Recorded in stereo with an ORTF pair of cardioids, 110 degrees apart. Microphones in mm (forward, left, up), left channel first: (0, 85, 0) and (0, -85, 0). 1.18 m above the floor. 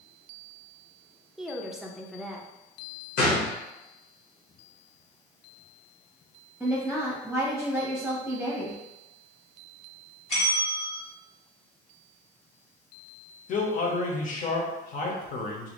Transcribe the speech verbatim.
He owed her something for that. And if not, why did you let yourself be buried? Still uttering his sharp, high-purring,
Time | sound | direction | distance
1.4 | a woman speaking | straight ahead | 0.6 m
3.2 | a gunshot | 65° left | 1.0 m
6.6 | a woman speaking | 5° right | 0.9 m
10.3 | a bell | 40° left | 1.1 m
13.5 | a man speaking | 50° left | 1.0 m